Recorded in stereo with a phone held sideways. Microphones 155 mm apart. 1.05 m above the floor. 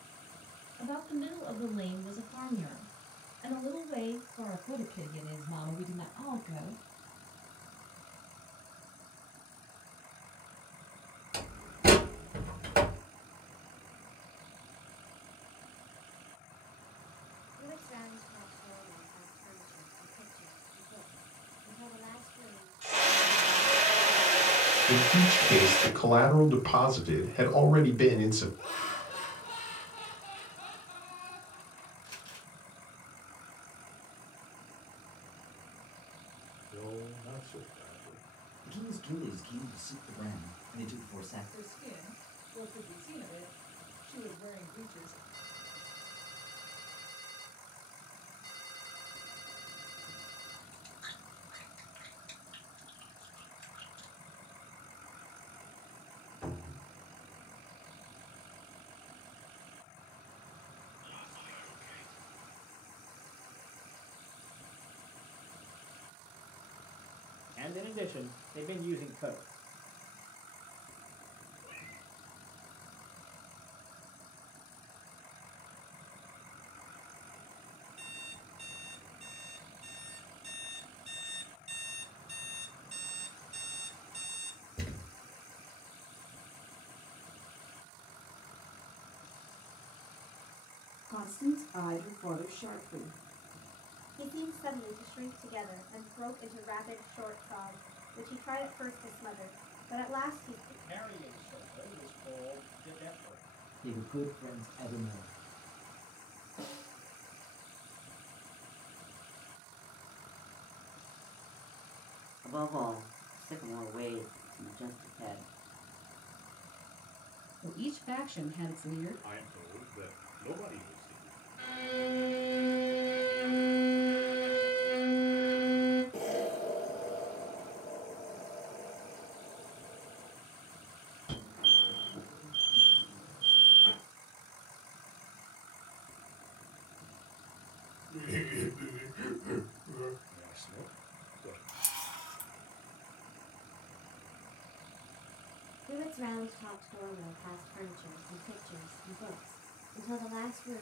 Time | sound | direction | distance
0.8 | a woman speaking | 65° left (ahead or behind) | 1.4 m
4.7 | a woman speaking | 40° left (ahead or behind) | 1.1 m
11.3 | a door slam | 70° right (ahead or behind) | 0.7 m
17.6 | a woman speaking | 70° left (ahead or behind) | 0.9 m
22.8 | a scream | 45° right (ahead or behind) | 0.9 m
24.9 | a man speaking | 55° left (ahead or behind) | 1.4 m
28.6 | laughter | 50° left (ahead or behind) | 0.6 m
32.0 | crumpling | 30° left (ahead or behind) | 1.0 m
36.7 | a man speaking | 55° left (ahead or behind) | 1.0 m
38.6 | a man speaking | 50° left (ahead or behind) | 1.4 m
41.5 | a woman speaking | 35° left (ahead or behind) | 1.1 m
45.3 | a ringtone | 20° left (ahead or behind) | 0.8 m
50.6 | chewing | 5° left (ahead or behind) | 1.2 m
56.4 | a cupboard door | centre (ahead or behind) | 1.0 m
61.0 | whispering | 55° right (ahead or behind) | 0.6 m
67.6 | a man speaking | 15° right (ahead or behind) | 0.6 m
71.6 | a cat meowing | 30° left (ahead or behind) | 1.1 m
78.0 | an alarm clock | 45° right (ahead or behind) | 0.7 m
84.8 | a thud | centre (ahead or behind) | 1.4 m
91.1 | a woman speaking | 35° left (ahead or behind) | 1.2 m
94.2 | a woman speaking | 25° left (ahead or behind) | 1.0 m
100.7 | a man speaking | 55° left (ahead or behind) | 1.5 m
103.8 | a man speaking | 50° left (ahead or behind) | 1.0 m
106.6 | a snare drum | 20° left (ahead or behind) | 0.9 m
112.4 | a man speaking | 10° right (ahead or behind) | 0.7 m
117.6 | a woman speaking | 60° left (ahead or behind) | 1.4 m
119.2 | a man speaking | 70° right (ahead or behind) | 0.5 m
121.6 | a violin | 60° left (ahead or behind) | 1.1 m
126.1 | an explosion | 50° left (ahead or behind) | 0.6 m
131.3 | a fire alarm | 30° left (ahead or behind) | 1.9 m
138.1 | laughter | 45° left (ahead or behind) | 1.4 m
140.3 | a man speaking | 70° left (ahead or behind) | 0.7 m
141.7 | a camera shutter | 30° right (ahead or behind) | 1.0 m
145.9 | a woman speaking | 15° left (ahead or behind) | 0.7 m